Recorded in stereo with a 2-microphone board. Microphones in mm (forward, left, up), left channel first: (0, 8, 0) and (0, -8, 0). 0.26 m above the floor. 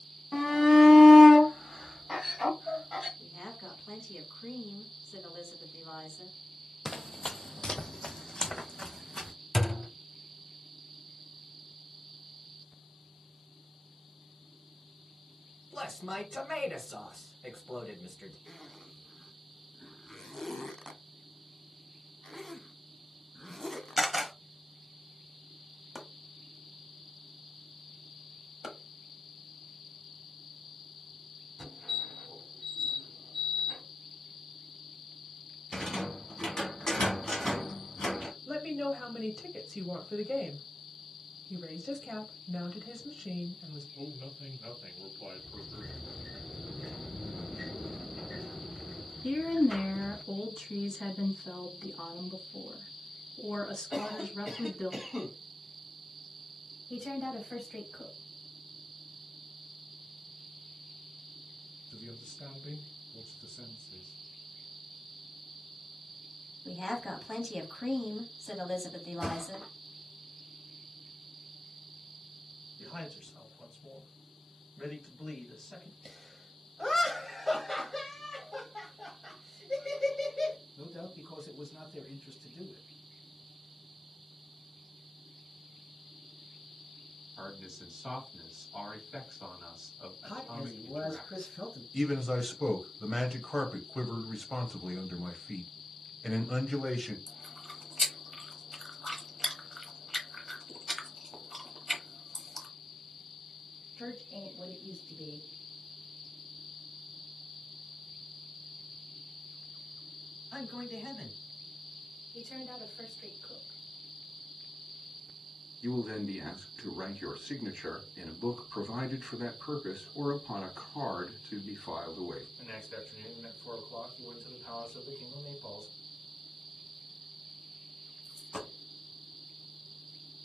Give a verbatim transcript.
We have got plenty of cream, said Elizabeth Eliza. Bless my tomato sauce, exploded Mister D. Let me know how many tickets you want for the game. He raised his cap, mounted his machine, and was... Oh, nothing, nothing, replied Porker. Here and there, old trees had been felled the autumn before, or a squatter's roughly built. He turned out a first-rate cook. Does he understand me? What's the senses? We have got plenty of cream, said Elizabeth Eliza. He hides herself once more, ready to bleed a second. No doubt because it was not their interest to do it. Hardness and softness are effects on us of atomic interaction. Was Chris Felton. Even as I spoke, the magic carpet quivered responsively under my feet, and an undulation church ain't what it used to be. I'm going to heaven. He turned out a first-rate cook. You will then be asked to write your signature in a book provided for that purpose or upon a card to be filed away. The next afternoon at four o'clock, you went to the palace of the King of Naples.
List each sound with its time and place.
0.3 s a shout: 5° left (ahead or behind), 1.3 m
3.2 s a woman speaking: 55° left (ahead or behind), 2.5 m
6.8 s running footsteps: 10° right (ahead or behind), 0.6 m; by 9.3 s 85° left, 1.9 m
9.5 s a thud: 20° left (ahead or behind), 0.5 m
15.7 s a man speaking: 15° left (ahead or behind), 1.2 m
18.5 s a zipper: 45° left (ahead or behind), 0.5 m
24.0 s a camera shutter: 25° right (ahead or behind), 0.9 m
25.9 s chopping: 20° right (ahead or behind), 0.9 m
31.6 s a fire alarm: 15° left (ahead or behind), 1.9 m
35.7 s a rattle: 45° left (ahead or behind), 1.4 m
38.5 s a woman speaking: 20° right (ahead or behind), 0.9 m
44.0 s a man speaking: 30° right (ahead or behind), 1.4 m
45.4 s a sliding door: 25° left (ahead or behind), 0.6 m
49.2 s a woman speaking: 60° left (ahead or behind), 2 m
53.9 s a cough: 35° right (ahead or behind), 1.6 m
56.9 s a woman speaking: 30° left (ahead or behind), 1.3 m
61.9 s a man speaking: 65° left (ahead or behind), 2.5 m
66.7 s a woman speaking: centre (ahead or behind), 1.2 m
69.2 s a thud: 50° right (ahead or behind), 1.7 m
72.8 s a man speaking: 45° left (ahead or behind), 1.5 m
76.0 s laughter: 25° left (ahead or behind), 1.0 m
80.8 s a man speaking: 10° left (ahead or behind), 1.7 m
87.4 s a man speaking: 30° right (ahead or behind), 1.6 m
90.2 s a man speaking: 45° left (ahead or behind), 3 m
91.9 s a man speaking: 10° right (ahead or behind), 0.9 m
97.3 s chewing: 5° left (ahead or behind), 1.1 m
104.0 s a woman speaking: 35° left (ahead or behind), 1.8 m
110.5 s a man speaking: 15° left (ahead or behind), 1.4 m
112.3 s a woman speaking: 10° left (ahead or behind), 1.6 m
115.8 s a man speaking: 50° right (ahead or behind), 1.4 m
122.6 s a man speaking: 55° left (ahead or behind), 3 m
128.2 s a dropped coin: 40° left (ahead or behind), 1.1 m